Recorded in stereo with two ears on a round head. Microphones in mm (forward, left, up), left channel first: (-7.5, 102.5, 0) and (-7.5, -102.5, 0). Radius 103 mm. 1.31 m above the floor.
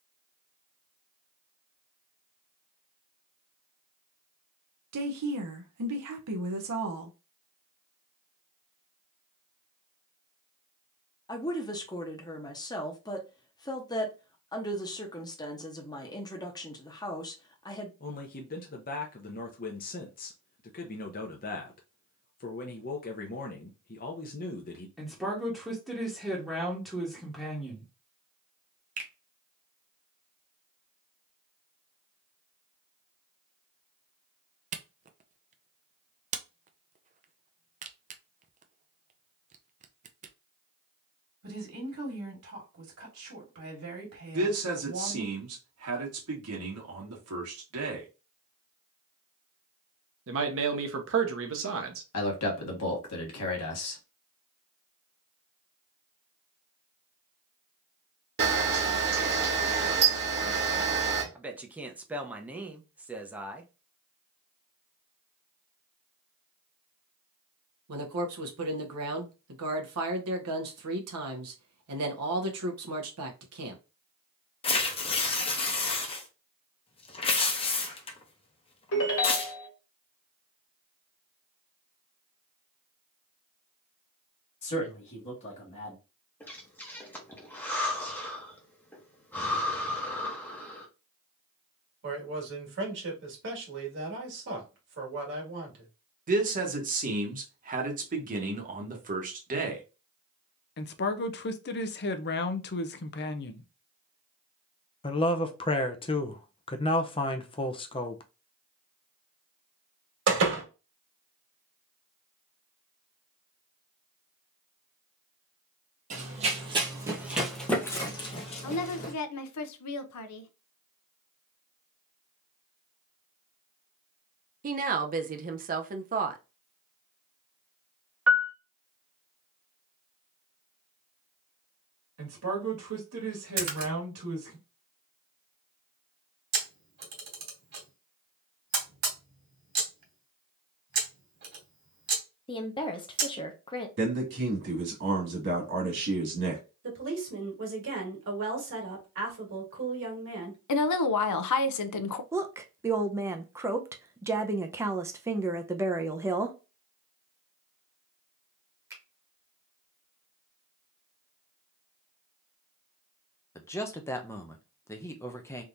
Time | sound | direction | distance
4.9 | a woman speaking | 75° right (ahead or behind) | 0.7 m
11.3 | a woman speaking | 15° left (ahead or behind) | 0.8 m
18.0 | a man speaking | 40° left (ahead or behind) | 0.6 m
25.0 | a man speaking | centre (ahead or behind) | 1.1 m
29.0 | a finger snap | 35° right (ahead or behind) | 0.8 m
34.7 | a camera shutter | 35° right (ahead or behind) | 0.5 m
41.4 | a woman speaking | 70° right (ahead or behind) | 1.8 m
44.3 | a man speaking | 65° right (ahead or behind) | 1.5 m
50.3 | a man speaking | 60° right (ahead or behind) | 0.9 m
52.1 | a man speaking | 70° left (ahead or behind) | 1.5 m
58.4 | a camera shutter | 45° right (ahead or behind) | 1.6 m
61.4 | a man speaking | 5° right (ahead or behind) | 0.7 m
67.9 | a man speaking | 75° right (ahead or behind) | 1.2 m
74.6 | tearing paper | 25° left (ahead or behind) | 0.7 m
78.9 | a ringtone | 55° left (ahead or behind) | 1.5 m
84.6 | a man speaking | 30° left (ahead or behind) | 1.5 m
86.4 | breathing | 10° left (ahead or behind) | 0.9 m
92.0 | a man speaking | 55° right (ahead or behind) | 1.9 m
96.3 | a man speaking | 35° right (ahead or behind) | 1.2 m
100.8 | a man speaking | 45° left (ahead or behind) | 0.5 m
105.0 | a man speaking | 25° left (ahead or behind) | 0.6 m
110.3 | a door slam | 55° right (ahead or behind) | 1.8 m
116.1 | running footsteps | 35° right (ahead or behind) | 1.6 m
118.6 | a woman speaking | 80° left | 0.6 m
124.6 | a woman speaking | 35° right (ahead or behind) | 0.6 m
128.3 | a piano | 5° right (ahead or behind) | 0.6 m
132.2 | a man speaking | 70° right (ahead or behind) | 1.7 m
133.6 | a splash | 65° right (ahead or behind) | 2.0 m
136.5 | a camera shutter | 50° right (ahead or behind) | 2 m
142.5 | a woman speaking | 20° left (ahead or behind) | 0.7 m
144.0 | a man speaking | 55° right (ahead or behind) | 2 m
146.8 | a woman speaking | 60° right (ahead or behind) | 1.9 m
150.7 | a woman speaking | 85° left | 0.5 m
152.3 | a woman speaking | 10° right (ahead or behind) | 0.6 m
158.9 | a finger snap | 15° right (ahead or behind) | 1.2 m
163.6 | a man speaking | 10° left (ahead or behind) | 0.6 m